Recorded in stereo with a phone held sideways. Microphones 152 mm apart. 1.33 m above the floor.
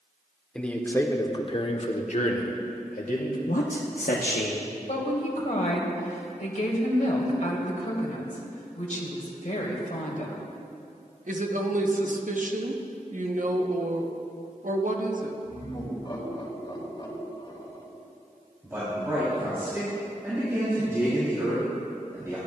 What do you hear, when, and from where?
0.6 s a man speaking: 5° left (ahead or behind), 1.0 m; by 3.4 s 75° left (ahead or behind), 1.4 m
3.5 s a man speaking: 65° left (ahead or behind), 0.9 m
4.9 s a woman speaking: 60° left (ahead or behind), 1.8 m
11.3 s a woman speaking: 65° right (ahead or behind), 0.9 m
15.4 s laughter: 40° left (ahead or behind), 2.5 m
18.6 s a man speaking: 20° right (ahead or behind), 3 m